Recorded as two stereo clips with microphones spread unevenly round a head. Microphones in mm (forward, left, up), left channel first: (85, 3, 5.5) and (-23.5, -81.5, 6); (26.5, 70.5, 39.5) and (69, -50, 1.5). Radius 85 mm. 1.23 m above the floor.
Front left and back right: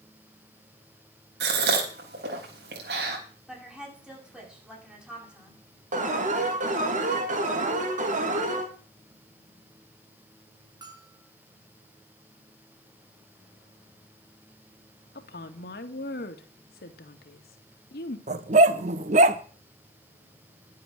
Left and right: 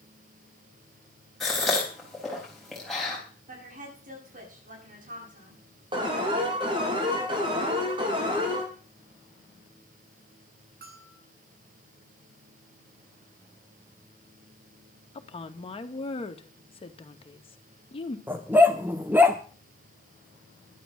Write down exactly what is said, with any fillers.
But her head still twitched like an automaton. Upon my word, said Dantes. You...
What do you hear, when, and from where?
1.4 s a gasp: 165° right, 4 m
3.5 s a woman speaking: 60° right, 9 m
5.9 s an alarm: 120° right, 3 m
10.8 s a bell: 85° right, 4 m
15.2 s a woman speaking: 60° left, 2 m
18.3 s a dog barking: 160° right, 0.9 m